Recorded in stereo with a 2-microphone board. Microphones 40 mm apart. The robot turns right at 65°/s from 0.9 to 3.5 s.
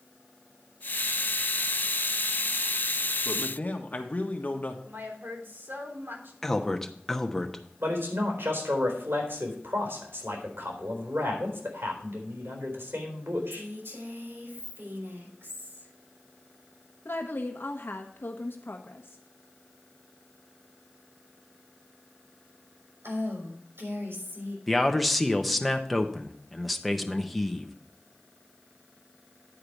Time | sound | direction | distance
3.2 | a man speaking | 55° left (ahead or behind) | 1.3 m
4.8 | a woman speaking | 80° right | 3.5 m
6.4 | a man speaking | 10° left (ahead or behind) | 1.1 m
7.8 | a man speaking | 85° right | 3.5 m
13.5 | a woman speaking | 75° right (ahead or behind) | 7 m
17.1 | a woman speaking | 65° left (ahead or behind) | 0.9 m
23.0 | a woman speaking | 80° right | 6 m
24.7 | a man speaking | 5° left (ahead or behind) | 1.0 m